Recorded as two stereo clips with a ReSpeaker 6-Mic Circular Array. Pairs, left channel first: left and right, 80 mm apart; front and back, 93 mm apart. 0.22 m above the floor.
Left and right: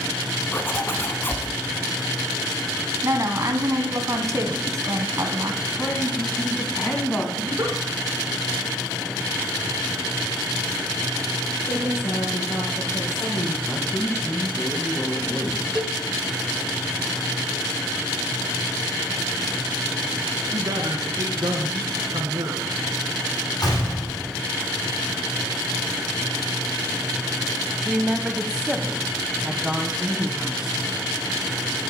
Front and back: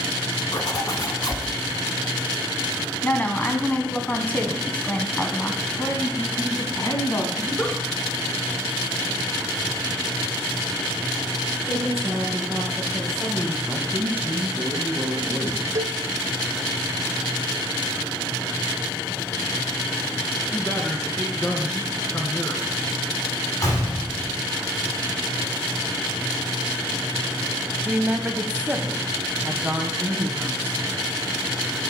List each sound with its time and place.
0.5 s a zipper: 30° left, 1.2 m
3.0 s a woman speaking: 65° right, 1.4 m
5.8 s a woman speaking: 35° left, 2 m
7.4 s a giggle: 70° right, 2.5 m
11.6 s a woman speaking: 85° left, 4 m
13.7 s a man speaking: 125° left, 2 m
15.8 s a cowbell: 170° right, 0.6 m
20.5 s a man speaking: 60° right, 2.5 m
23.6 s a gunshot: 55° left, 8 m
27.8 s a woman speaking: 150° right, 1.0 m